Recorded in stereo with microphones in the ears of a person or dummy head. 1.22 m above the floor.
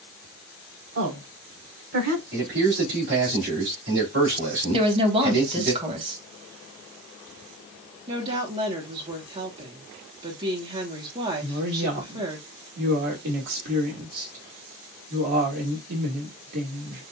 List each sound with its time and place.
0.9 s a woman speaking: 90° right, 3.5 m; by 2.2 s 70° right (ahead or behind), 3.5 m
2.3 s a man speaking: 65° right (ahead or behind), 2.5 m
4.7 s a woman speaking: 30° right (ahead or behind), 1.4 m
8.1 s a woman speaking: 30° right (ahead or behind), 1.0 m
11.4 s a woman speaking: 75° right (ahead or behind), 1.8 m